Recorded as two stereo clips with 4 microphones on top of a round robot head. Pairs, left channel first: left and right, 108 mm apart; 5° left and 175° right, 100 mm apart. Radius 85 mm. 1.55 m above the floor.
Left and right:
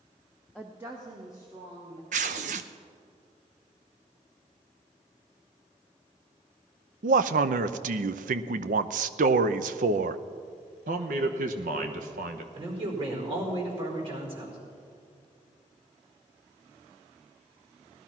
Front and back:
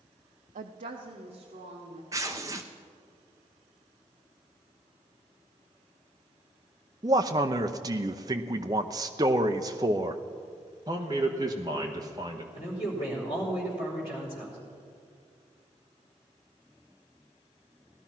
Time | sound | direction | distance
0.6 | a woman speaking | straight behind | 0.5 m
2.1 | tearing paper | 105° right | 0.5 m
7.0 | a man speaking | 110° right | 0.6 m
10.9 | a man speaking | 105° right | 1.2 m
12.5 | a man speaking | 50° right | 4.5 m